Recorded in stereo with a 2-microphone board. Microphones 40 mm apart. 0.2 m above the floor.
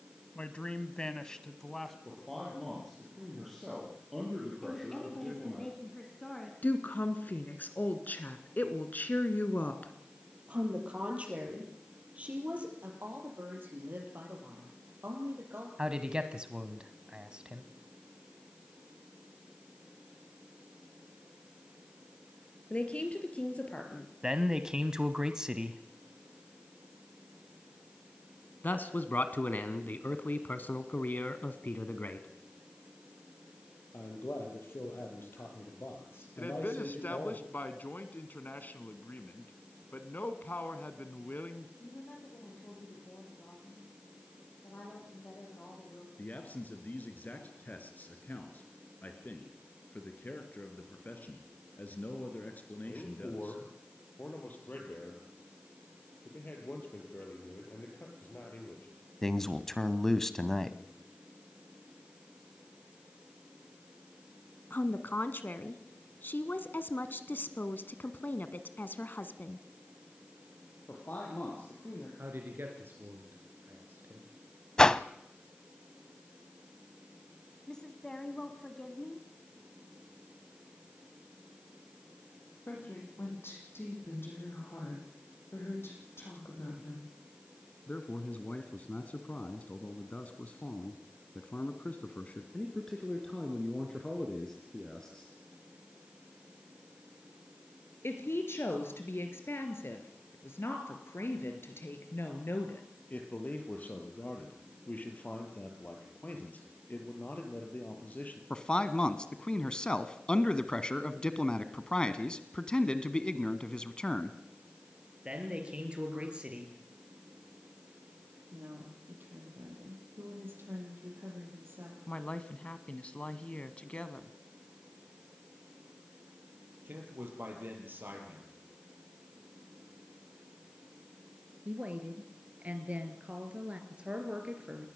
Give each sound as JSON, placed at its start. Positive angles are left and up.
{"t": 0.3, "sound": "a man speaking", "side_deg": 30, "distance_m": 1.4}
{"t": 2.0, "sound": "a man speaking", "side_deg": 5, "distance_m": 5.5}
{"t": 4.6, "sound": "a woman speaking", "side_deg": 15, "distance_m": 2.0}
{"t": 6.6, "sound": "a woman speaking", "side_deg": 40, "distance_m": 2.5}
{"t": 10.5, "sound": "a woman speaking", "side_deg": -35, "distance_m": 6.0}
{"t": 12.8, "sound": "a woman speaking", "side_deg": -55, "distance_m": 6.0}
{"t": 15.8, "sound": "a man speaking", "side_deg": -25, "distance_m": 1.3}
{"t": 22.7, "sound": "a woman speaking", "side_deg": 35, "distance_m": 4.0}
{"t": 24.2, "sound": "a man speaking", "side_deg": -20, "distance_m": 1.0}
{"t": 28.6, "sound": "a man speaking", "side_deg": 45, "distance_m": 1.3}
{"t": 33.9, "sound": "a man speaking", "side_deg": 60, "distance_m": 6.0}
{"t": 36.4, "sound": "a man speaking", "side_deg": 45, "distance_m": 1.8}
{"t": 41.8, "sound": "a woman speaking", "side_deg": 55, "distance_m": 8.0}
{"t": 46.2, "sound": "a man speaking", "side_deg": 45, "distance_m": 3.0}
{"t": 52.9, "sound": "a man speaking", "side_deg": 45, "distance_m": 5.0}
{"t": 59.2, "sound": "a man speaking", "side_deg": 5, "distance_m": 1.0}
{"t": 64.7, "sound": "a woman speaking", "side_deg": 50, "distance_m": 1.5}
{"t": 70.9, "sound": "a man speaking", "side_deg": 55, "distance_m": 6.5}
{"t": 72.2, "sound": "a man speaking", "side_deg": -60, "distance_m": 3.0}
{"t": 74.8, "sound": "a whoosh", "side_deg": 15, "distance_m": 0.6}
{"t": 77.7, "sound": "a woman speaking", "side_deg": 15, "distance_m": 1.7}
{"t": 82.7, "sound": "a woman speaking", "side_deg": 65, "distance_m": 8.5}
{"t": 87.9, "sound": "a man speaking", "side_deg": 35, "distance_m": 1.6}
{"t": 92.5, "sound": "a man speaking", "side_deg": 15, "distance_m": 3.0}
{"t": 98.0, "sound": "a woman speaking", "side_deg": 70, "distance_m": 3.0}
{"t": 103.1, "sound": "a man speaking", "side_deg": 35, "distance_m": 4.5}
{"t": 108.5, "sound": "a man speaking", "side_deg": 20, "distance_m": 1.3}
{"t": 115.2, "sound": "a man speaking", "side_deg": -25, "distance_m": 4.5}
{"t": 118.5, "sound": "a woman speaking", "side_deg": -60, "distance_m": 7.0}
{"t": 122.1, "sound": "a woman speaking", "side_deg": 30, "distance_m": 1.3}
{"t": 126.8, "sound": "a man speaking", "side_deg": -50, "distance_m": 6.0}
{"t": 131.7, "sound": "a woman speaking", "side_deg": -30, "distance_m": 3.0}
{"t": 133.9, "sound": "a woman speaking", "side_deg": -30, "distance_m": 4.0}